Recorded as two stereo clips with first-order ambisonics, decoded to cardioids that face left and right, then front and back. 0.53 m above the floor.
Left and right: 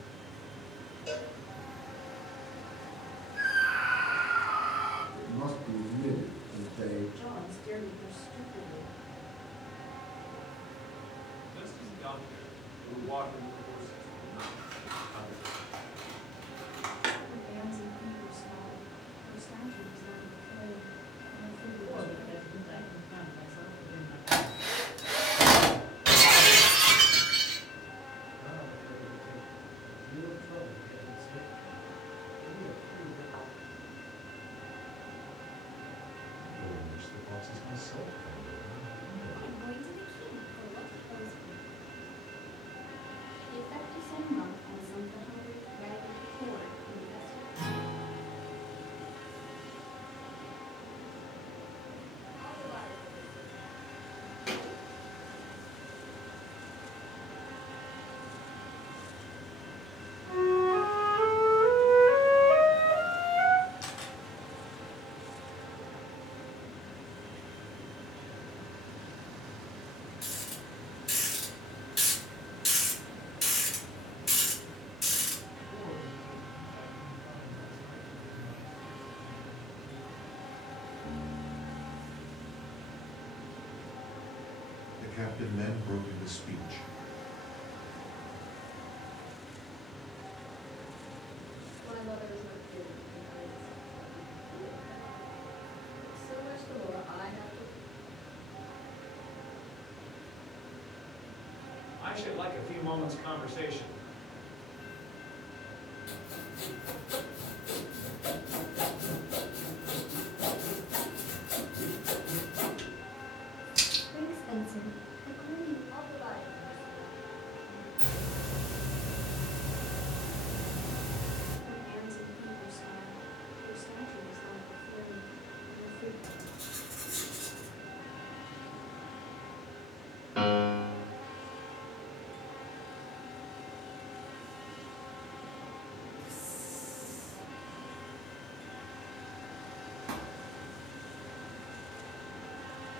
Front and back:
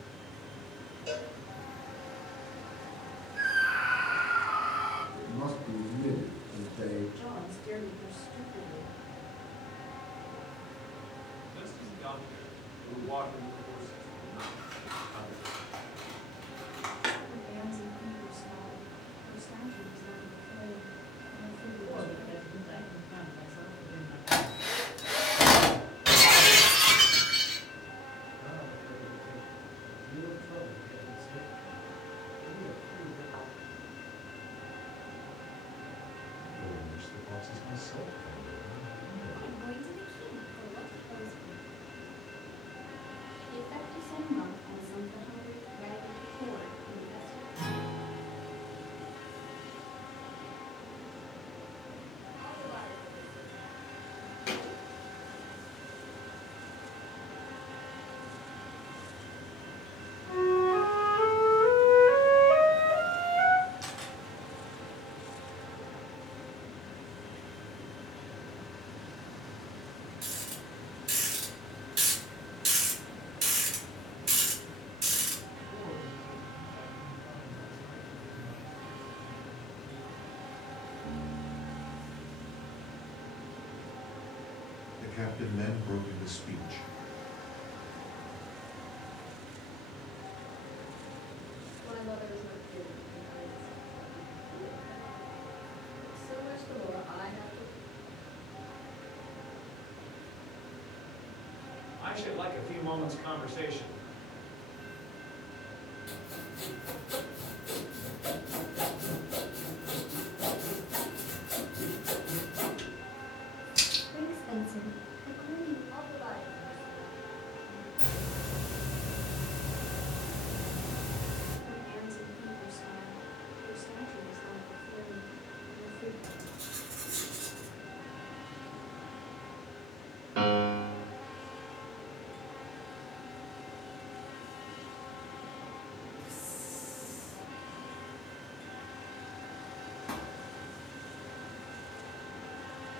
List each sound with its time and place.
1.1 s a cowbell: straight behind, 1.7 m
3.3 s a scream: 120° right, 1.2 m
5.1 s a man speaking: 80° right, 0.8 m
7.2 s a woman speaking: 10° left, 0.7 m
11.5 s a man speaking: 110° right, 1.3 m
14.4 s scissors: 105° right, 0.7 m
17.3 s a woman speaking: 165° left, 1.3 m
21.8 s a woman speaking: 165° left, 1.2 m
24.3 s a drill: 55° right, 0.6 m
26.1 s breaking glass: 105° right, 1.3 m
28.4 s a man speaking: 100° right, 1.8 m
33.3 s a thud: 150° right, 1.0 m
36.4 s a man speaking: 100° right, 1.7 m
39.3 s a woman speaking: 70° left, 0.7 m
43.5 s a woman speaking: straight ahead, 0.9 m
47.5 s a guitar: 95° right, 1.7 m
52.4 s a woman speaking: 90° left, 1.2 m
54.5 s a thud: straight ahead, 0.7 m
60.3 s a flute: 80° right, 1.6 m
63.8 s a camera shutter: 100° left, 1.1 m
70.2 s a rattle: 175° left, 1.6 m
75.7 s a woman speaking: 90° left, 1.3 m
81.0 s a piano: 175° right, 1.2 m
85.0 s a man speaking: 65° left, 0.6 m
91.8 s a woman speaking: 20° right, 1.1 m
102.0 s a man speaking: 170° right, 1.6 m
106.1 s sawing: 75° left, 0.5 m
112.8 s a crack: 135° right, 1.5 m
114.1 s a woman speaking: 30° left, 1.1 m
115.9 s a woman speaking: 80° left, 1.1 m
118.0 s a hiss: 70° right, 1.6 m
121.7 s a woman speaking: 50° left, 0.7 m
126.2 s writing: 175° right, 1.0 m
130.4 s a piano: 165° right, 1.0 m
136.2 s a hiss: 10° right, 1.2 m
140.1 s a thud: 95° right, 0.8 m